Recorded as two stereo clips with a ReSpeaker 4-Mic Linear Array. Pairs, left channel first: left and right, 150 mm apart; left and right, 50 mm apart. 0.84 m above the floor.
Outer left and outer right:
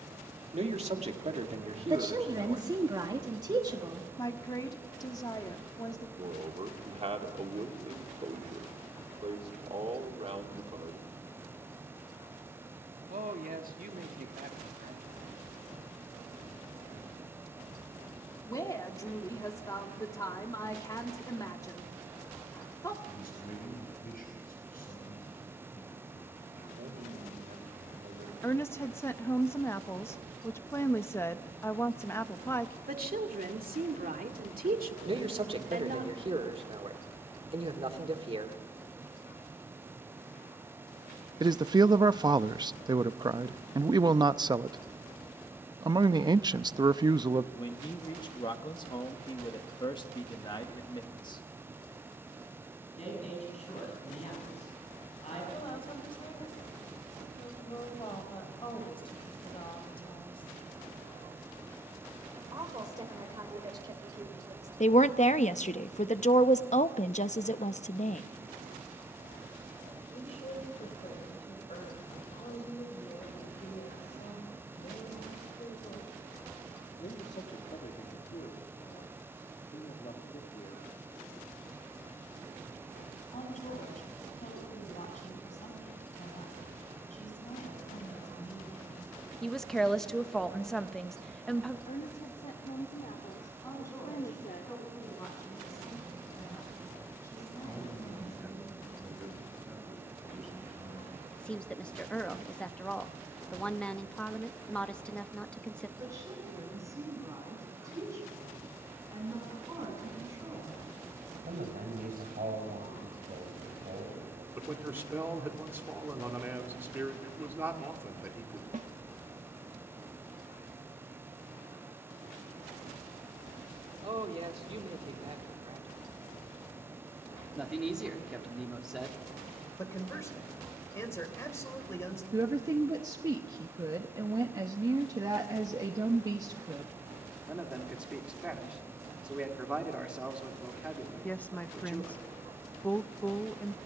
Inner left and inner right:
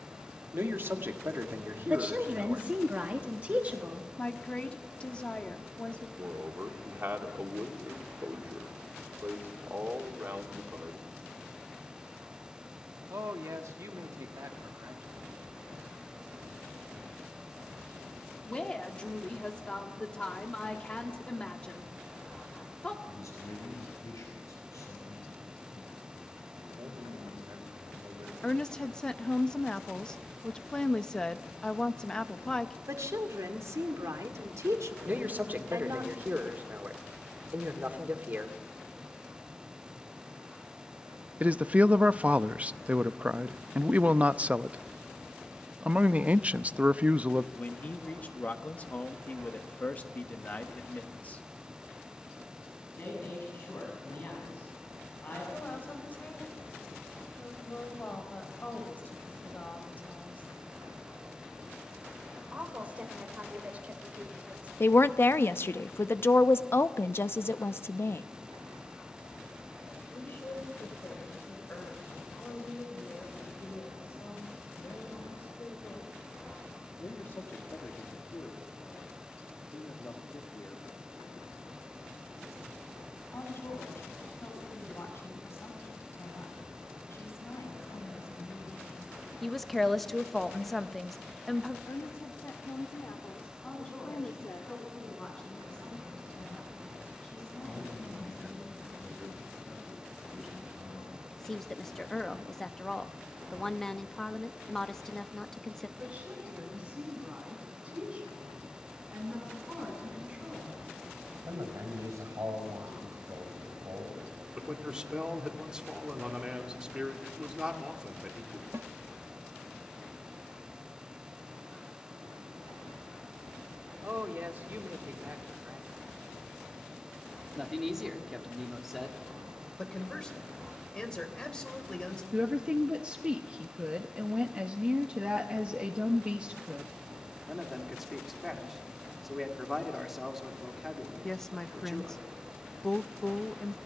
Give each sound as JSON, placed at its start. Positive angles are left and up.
{"t": 0.5, "sound": "a man speaking", "side_deg": -45, "distance_m": 2.0}
{"t": 1.9, "sound": "a woman speaking", "side_deg": -25, "distance_m": 1.4}
{"t": 4.2, "sound": "a woman speaking", "side_deg": 25, "distance_m": 1.6}
{"t": 6.2, "sound": "a man speaking", "side_deg": -45, "distance_m": 2.5}
{"t": 13.1, "sound": "a man speaking", "side_deg": -70, "distance_m": 1.6}
{"t": 18.4, "sound": "a woman speaking", "side_deg": 20, "distance_m": 2.0}
{"t": 23.1, "sound": "a man speaking", "side_deg": 80, "distance_m": 5.0}
{"t": 26.8, "sound": "a man speaking", "side_deg": -70, "distance_m": 3.5}
{"t": 28.4, "sound": "a woman speaking", "side_deg": 15, "distance_m": 0.7}
{"t": 32.9, "sound": "a woman speaking", "side_deg": -75, "distance_m": 2.0}
{"t": 35.0, "sound": "a man speaking", "side_deg": -40, "distance_m": 2.0}
{"t": 41.4, "sound": "a man speaking", "side_deg": -30, "distance_m": 0.6}
{"t": 47.5, "sound": "a man speaking", "side_deg": 30, "distance_m": 1.4}
{"t": 53.0, "sound": "a woman speaking", "side_deg": 45, "distance_m": 7.0}
{"t": 55.5, "sound": "a woman speaking", "side_deg": 35, "distance_m": 4.5}
{"t": 62.5, "sound": "a woman speaking", "side_deg": -25, "distance_m": 4.0}
{"t": 64.8, "sound": "a woman speaking", "side_deg": 50, "distance_m": 0.7}
{"t": 70.1, "sound": "a woman speaking", "side_deg": 45, "distance_m": 3.5}
{"t": 77.0, "sound": "a man speaking", "side_deg": 50, "distance_m": 1.9}
{"t": 83.3, "sound": "a woman speaking", "side_deg": 55, "distance_m": 8.0}
{"t": 89.4, "sound": "a woman speaking", "side_deg": 5, "distance_m": 0.9}
{"t": 91.9, "sound": "a woman speaking", "side_deg": 55, "distance_m": 1.9}
{"t": 93.6, "sound": "a woman speaking", "side_deg": 20, "distance_m": 9.0}
{"t": 97.7, "sound": "a man speaking", "side_deg": -5, "distance_m": 6.0}
{"t": 101.3, "sound": "a woman speaking", "side_deg": 10, "distance_m": 0.9}
{"t": 106.0, "sound": "a woman speaking", "side_deg": -20, "distance_m": 9.5}
{"t": 111.5, "sound": "a man speaking", "side_deg": -75, "distance_m": 5.0}
{"t": 114.6, "sound": "a man speaking", "side_deg": -15, "distance_m": 2.5}
{"t": 118.7, "sound": "a snare drum", "side_deg": -55, "distance_m": 1.3}
{"t": 124.0, "sound": "a man speaking", "side_deg": -40, "distance_m": 2.0}
{"t": 127.5, "sound": "a man speaking", "side_deg": -5, "distance_m": 2.5}
{"t": 129.8, "sound": "a man speaking", "side_deg": 20, "distance_m": 3.0}
{"t": 132.3, "sound": "a woman speaking", "side_deg": -25, "distance_m": 1.1}
{"t": 137.5, "sound": "a man speaking", "side_deg": -5, "distance_m": 2.5}
{"t": 141.2, "sound": "a woman speaking", "side_deg": 10, "distance_m": 0.5}